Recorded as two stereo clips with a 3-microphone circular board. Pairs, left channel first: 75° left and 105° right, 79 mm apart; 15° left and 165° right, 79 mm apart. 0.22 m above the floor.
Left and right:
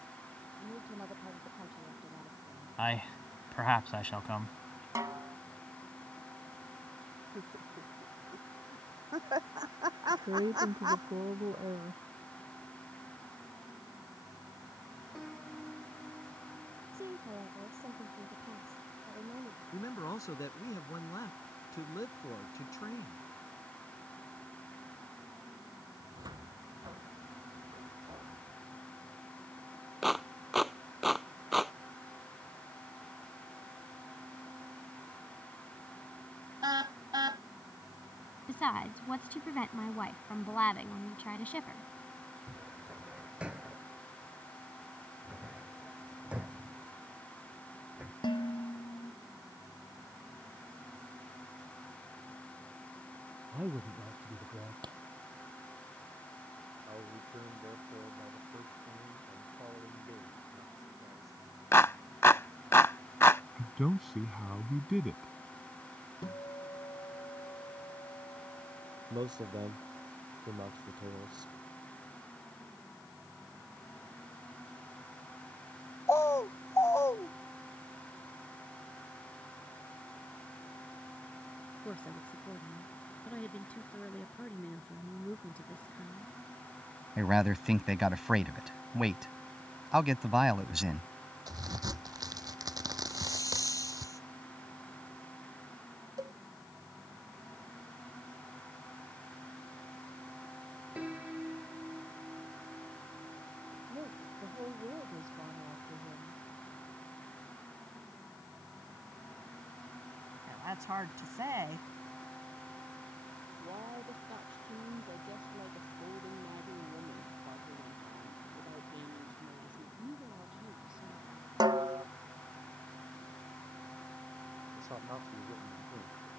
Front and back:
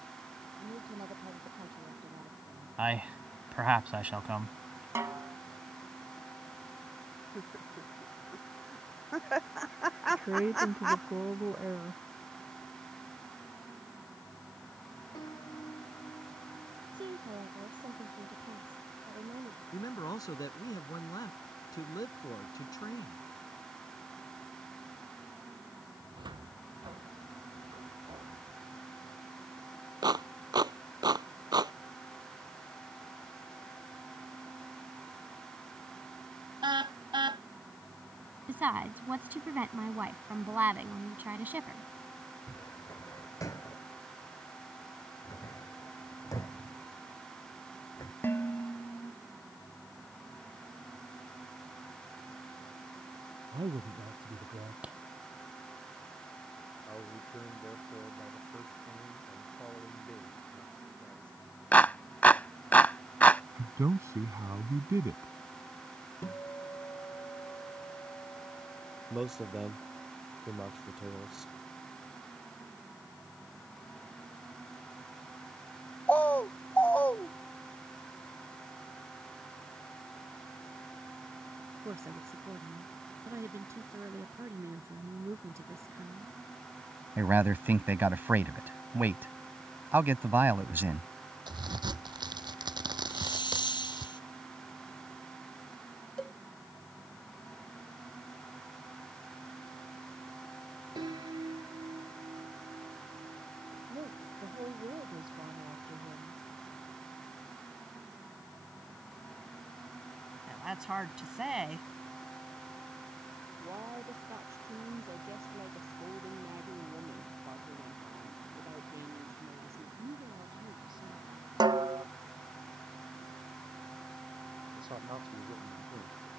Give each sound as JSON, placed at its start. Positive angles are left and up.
{"t": 0.6, "sound": "a woman speaking", "azimuth_deg": -175}
{"t": 2.8, "sound": "a man speaking", "azimuth_deg": 135}
{"t": 5.0, "sound": "a snare drum", "azimuth_deg": -125}
{"t": 7.3, "sound": "laughter", "azimuth_deg": -75}
{"t": 10.1, "sound": "a woman speaking", "azimuth_deg": -90}
{"t": 15.1, "sound": "a piano", "azimuth_deg": -15}
{"t": 16.9, "sound": "a woman speaking", "azimuth_deg": -165}
{"t": 19.7, "sound": "a man speaking", "azimuth_deg": 40}
{"t": 26.0, "sound": "a cupboard door", "azimuth_deg": -140}
{"t": 30.0, "sound": "a clap", "azimuth_deg": 165}
{"t": 36.6, "sound": "a car horn", "azimuth_deg": -140}
{"t": 38.5, "sound": "a woman speaking", "azimuth_deg": 140}
{"t": 42.5, "sound": "a cupboard door", "azimuth_deg": -30}
{"t": 48.2, "sound": "dishes clattering", "azimuth_deg": 80}
{"t": 53.5, "sound": "a man speaking", "azimuth_deg": 180}
{"t": 54.8, "sound": "a clap", "azimuth_deg": -90}
{"t": 56.9, "sound": "a man speaking", "azimuth_deg": -60}
{"t": 61.7, "sound": "a clap", "azimuth_deg": 65}
{"t": 63.5, "sound": "a man speaking", "azimuth_deg": 165}
{"t": 66.2, "sound": "a guitar", "azimuth_deg": 70}
{"t": 69.1, "sound": "a man speaking", "azimuth_deg": -80}
{"t": 76.1, "sound": "a bird", "azimuth_deg": 70}
{"t": 81.8, "sound": "a woman speaking", "azimuth_deg": 145}
{"t": 87.2, "sound": "a man speaking", "azimuth_deg": 180}
{"t": 91.5, "sound": "a crack", "azimuth_deg": -140}
{"t": 93.1, "sound": "a hiss", "azimuth_deg": 30}
{"t": 96.2, "sound": "a cowbell", "azimuth_deg": -65}
{"t": 101.0, "sound": "a piano", "azimuth_deg": -175}
{"t": 103.9, "sound": "a woman speaking", "azimuth_deg": -155}
{"t": 110.5, "sound": "a woman speaking", "azimuth_deg": -90}
{"t": 113.6, "sound": "a woman speaking", "azimuth_deg": -110}
{"t": 120.0, "sound": "a woman speaking", "azimuth_deg": 175}
{"t": 121.6, "sound": "a snare drum", "azimuth_deg": -135}
{"t": 124.8, "sound": "a man speaking", "azimuth_deg": -155}